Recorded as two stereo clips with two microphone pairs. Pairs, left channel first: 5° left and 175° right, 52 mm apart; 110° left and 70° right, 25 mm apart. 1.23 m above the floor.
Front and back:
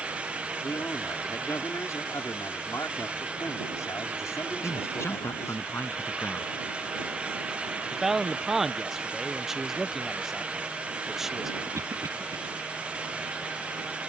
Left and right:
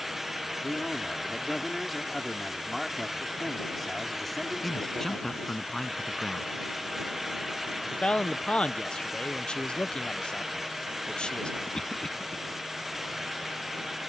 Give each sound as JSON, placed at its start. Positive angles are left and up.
{"t": 0.6, "sound": "a man speaking", "azimuth_deg": 20}
{"t": 4.6, "sound": "a man speaking", "azimuth_deg": 35}
{"t": 7.9, "sound": "a man speaking", "azimuth_deg": 105}
{"t": 11.7, "sound": "a cough", "azimuth_deg": 165}